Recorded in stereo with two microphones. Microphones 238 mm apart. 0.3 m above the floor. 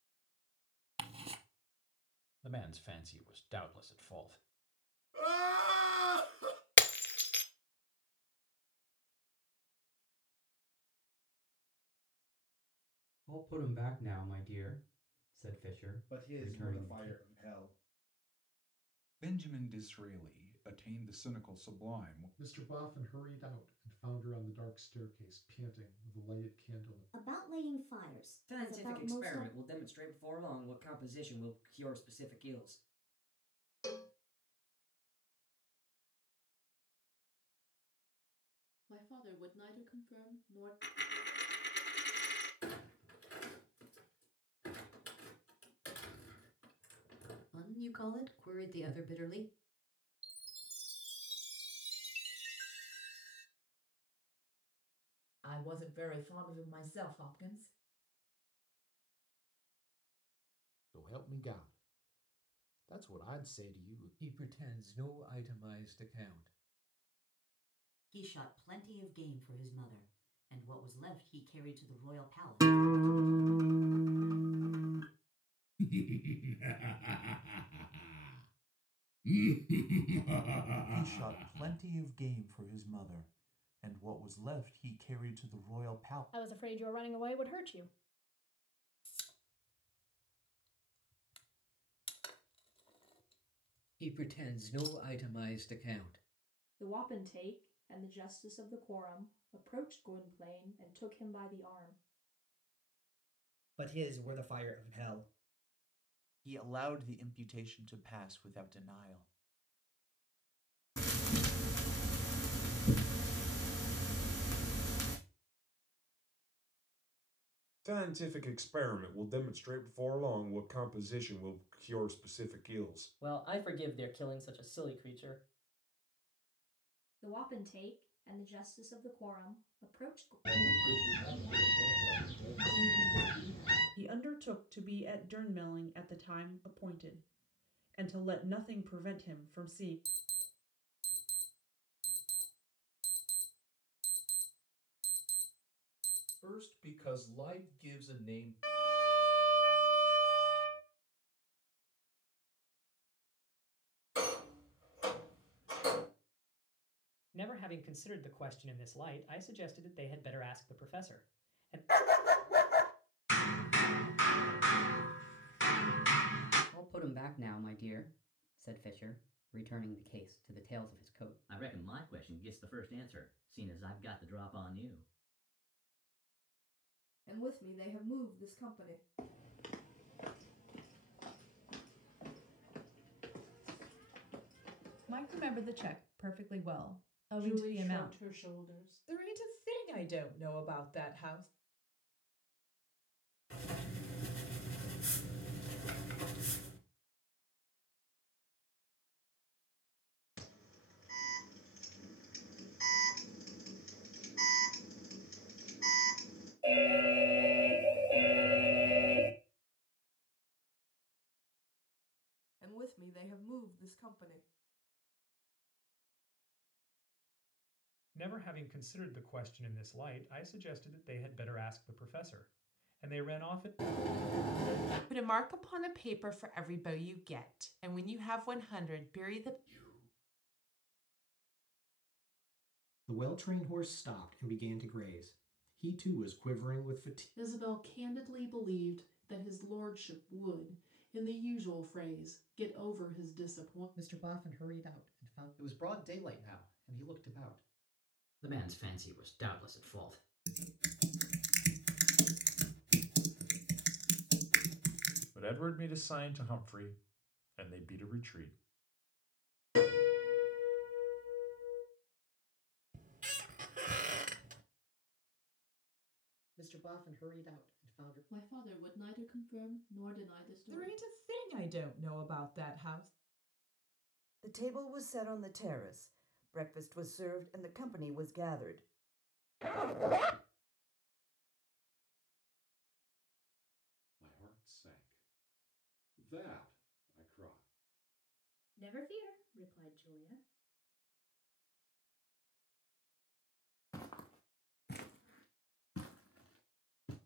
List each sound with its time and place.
1.0 s ticking: 25° right (ahead or behind), 0.7 m
2.4 s a man speaking: 30° left (ahead or behind), 1.6 m
5.1 s crying: 65° right (ahead or behind), 1.4 m
6.8 s breaking glass: 55° left (ahead or behind), 0.5 m
13.3 s a man speaking: 60° left (ahead or behind), 5.5 m
16.1 s a man speaking: 40° left (ahead or behind), 1.4 m
19.2 s a man speaking: 5° right (ahead or behind), 1.5 m
22.4 s a man speaking: 60° left (ahead or behind), 2.0 m
27.1 s a woman speaking: 30° left (ahead or behind), 3 m
28.5 s a man speaking: 70° left (ahead or behind), 4.5 m
33.8 s a cowbell: 15° left (ahead or behind), 0.6 m
38.9 s a woman speaking: 60° left (ahead or behind), 4 m
40.8 s a dropped coin: 50° left (ahead or behind), 0.7 m
42.6 s a clunk: 75° left (ahead or behind), 3 m
47.5 s a woman speaking: 60° left (ahead or behind), 2 m
50.2 s a chime: 25° right (ahead or behind), 0.9 m
55.4 s a woman speaking: 50° left (ahead or behind), 5 m
60.9 s a man speaking: 20° left (ahead or behind), 1.0 m
64.2 s a man speaking: 15° right (ahead or behind), 1.1 m
68.1 s a man speaking: 60° left (ahead or behind), 2.5 m
72.6 s a guitar: 15° right (ahead or behind), 1.1 m
75.8 s laughter: 35° left (ahead or behind), 2.5 m
80.9 s a man speaking: 10° right (ahead or behind), 1.1 m
86.3 s a woman speaking: 25° left (ahead or behind), 1.0 m
89.0 s a pop: 25° left (ahead or behind), 0.8 m
94.0 s a man speaking: 40° left (ahead or behind), 1.2 m
96.8 s a woman speaking: 35° left (ahead or behind), 4 m
103.8 s a man speaking: 30° right (ahead or behind), 1.1 m
106.5 s a man speaking: 5° right (ahead or behind), 0.9 m
111.0 s a thud: 15° left (ahead or behind), 4 m
117.8 s a man speaking: 15° right (ahead or behind), 1.4 m
123.2 s a man speaking: 20° left (ahead or behind), 1.5 m
127.2 s a woman speaking: 40° left (ahead or behind), 4 m
130.4 s a scream: 20° left (ahead or behind), 5 m
134.0 s a woman speaking: 30° right (ahead or behind), 1.1 m
140.1 s an alarm: 45° left (ahead or behind), 1.5 m
146.4 s a man speaking: 25° left (ahead or behind), 5 m
148.6 s a violin: 65° left (ahead or behind), 0.6 m
154.2 s a rattle: 60° left (ahead or behind), 5 m
157.3 s a man speaking: 30° left (ahead or behind), 1.2 m
161.9 s a dog barking: 45° left (ahead or behind), 0.7 m
163.3 s hammering: 60° left (ahead or behind), 2.5 m
166.7 s a man speaking: 40° left (ahead or behind), 1.3 m
171.5 s a man speaking: 5° left (ahead or behind), 3.5 m
177.3 s a woman speaking: 35° left (ahead or behind), 1.9 m
179.2 s footsteps: 30° left (ahead or behind), 1.1 m; by 185.9 s 35° left (ahead or behind), 4.5 m
185.1 s a woman speaking: 35° right (ahead or behind), 1.1 m
187.4 s a woman speaking: 35° left (ahead or behind), 1.8 m
189.1 s a woman speaking: 35° left (ahead or behind), 1.6 m
193.5 s writing: 70° left (ahead or behind), 2 m
200.4 s an alarm: 65° left (ahead or behind), 5 m
206.6 s an alarm: 20° right (ahead or behind), 0.7 m
212.6 s a woman speaking: 25° left (ahead or behind), 1.4 m
218.2 s a man speaking: 40° left (ahead or behind), 1.5 m
223.8 s a sliding door: 25° left (ahead or behind), 1.6 m
225.1 s a woman speaking: centre (ahead or behind), 1.1 m
229.7 s whispering: 60° left (ahead or behind), 2.5 m
233.1 s a man speaking: 45° left (ahead or behind), 2.5 m
237.4 s a woman speaking: 25° left (ahead or behind), 3.5 m
244.0 s a man speaking: 40° right (ahead or behind), 1.1 m
245.6 s a man speaking: 45° left (ahead or behind), 2.5 m
248.4 s a man speaking: 65° left (ahead or behind), 3 m
250.5 s typing on a keyboard: 50° right (ahead or behind), 0.6 m
255.3 s a man speaking: 10° left (ahead or behind), 1.3 m
259.8 s a piano: 65° left (ahead or behind), 2.5 m
262.9 s a squeak: 35° right (ahead or behind), 0.8 m
266.6 s a man speaking: 25° left (ahead or behind), 4 m
268.3 s a woman speaking: 40° left (ahead or behind), 4 m
270.7 s a woman speaking: 20° right (ahead or behind), 1.0 m
274.4 s a woman speaking: 15° right (ahead or behind), 0.9 m
279.6 s a zipper: centre (ahead or behind), 0.7 m
284.2 s a man speaking: 60° left (ahead or behind), 4.5 m
288.8 s a woman speaking: 65° left (ahead or behind), 3.5 m
293.9 s footsteps: 15° left (ahead or behind), 1.3 m; by 297.2 s 75° left (ahead or behind), 1.9 m